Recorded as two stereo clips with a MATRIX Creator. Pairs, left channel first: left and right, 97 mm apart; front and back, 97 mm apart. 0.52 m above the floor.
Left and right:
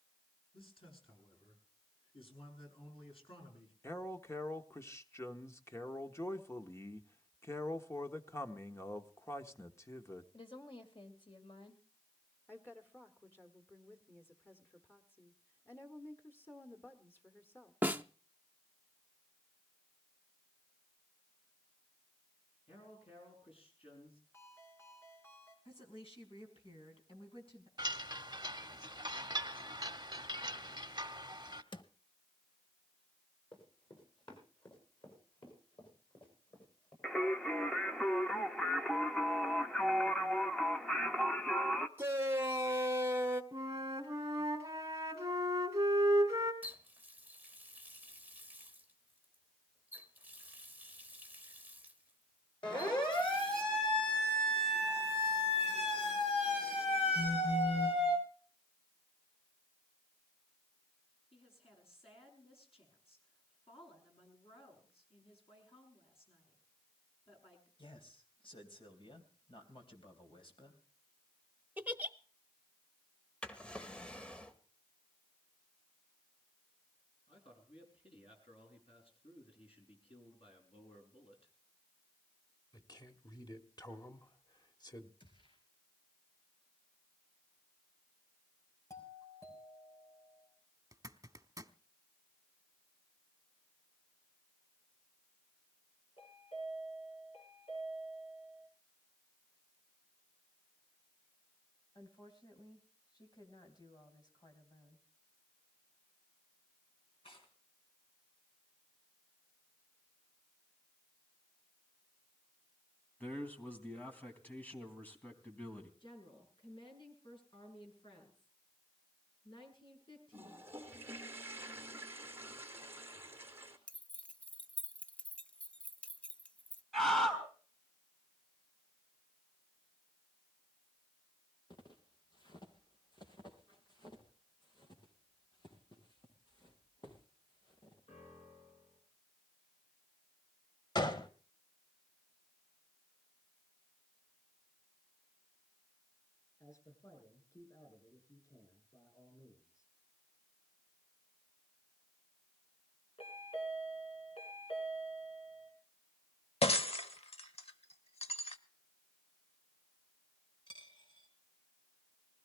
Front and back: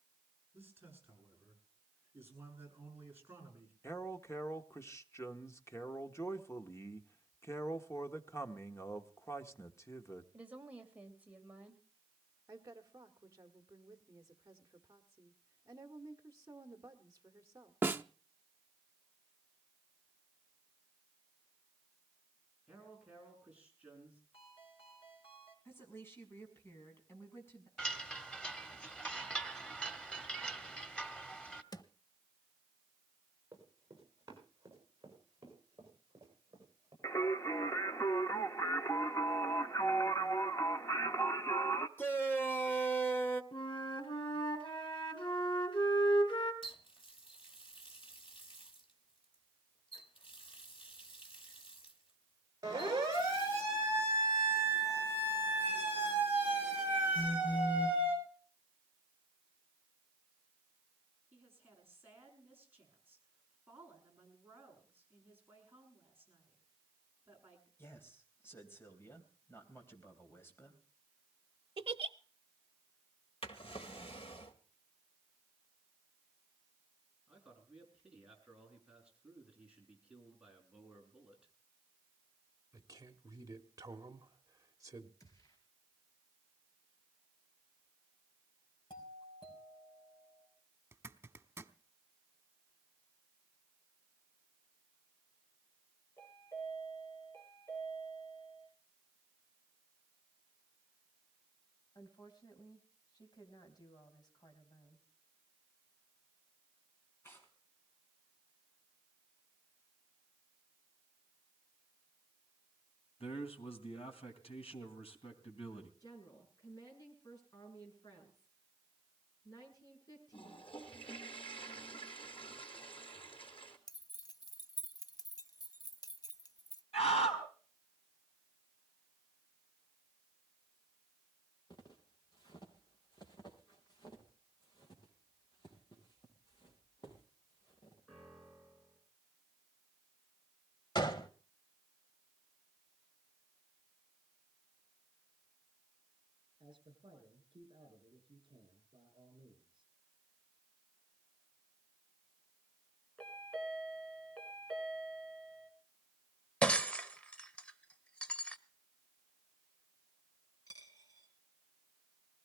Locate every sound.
0.5 s a man speaking: 115° left, 7 m
3.8 s a man speaking: 45° left, 1.1 m
10.3 s a woman speaking: 110° left, 2.5 m
12.5 s a woman speaking: 140° left, 1.5 m
17.8 s a snare drum: 140° right, 0.6 m
22.7 s a man speaking: 105° left, 5.5 m
24.3 s a ringtone: 25° left, 4.5 m
25.6 s a woman speaking: 65° left, 5.5 m
27.8 s a chime: 75° right, 1.1 m
31.7 s a drawer: 50° left, 0.9 m
33.5 s running footsteps: 120° left, 8.5 m; by 36.9 s 125° left, 12.5 m
37.0 s singing: 10° left, 1.0 m
42.0 s a shout: 45° right, 1.5 m
43.5 s a flute: 30° right, 2.5 m
46.6 s a running tap: 20° right, 1.5 m
52.6 s a siren: 125° left, 8.5 m; by 58.1 s 100° left, 7.5 m
57.1 s a phone buzzing: 35° left, 5.5 m
61.3 s a woman speaking: 110° left, 7 m
67.8 s a man speaking: 65° left, 3.5 m
71.8 s a giggle: 165° right, 0.7 m
73.4 s a drawer: 10° left, 1.4 m
77.3 s a man speaking: 105° left, 6 m
82.7 s a man speaking: 130° left, 1.7 m
85.2 s a gunshot: 55° left, 5 m
88.9 s a doorbell: 35° left, 5.5 m
90.9 s a zipper: 125° right, 1.0 m
96.2 s a chime: 65° left, 8.5 m
102.0 s a woman speaking: 45° left, 3.5 m
107.2 s tearing paper: 65° left, 5.5 m
113.2 s a man speaking: 15° left, 3 m
116.0 s a woman speaking: 50° left, 6.5 m
120.3 s a toilet flushing: 25° right, 3.5 m
123.9 s keys jangling: 15° left, 0.6 m
126.9 s a scream: 5° left, 4.5 m
131.7 s footsteps: 45° left, 3 m
138.1 s a piano: 85° left, 8 m
140.9 s a gunshot: 45° left, 0.9 m
146.6 s a man speaking: 145° left, 9 m
153.2 s a chime: 80° left, 3 m
156.6 s breaking glass: 80° left, 0.8 m
160.7 s a dropped coin: 55° left, 2.5 m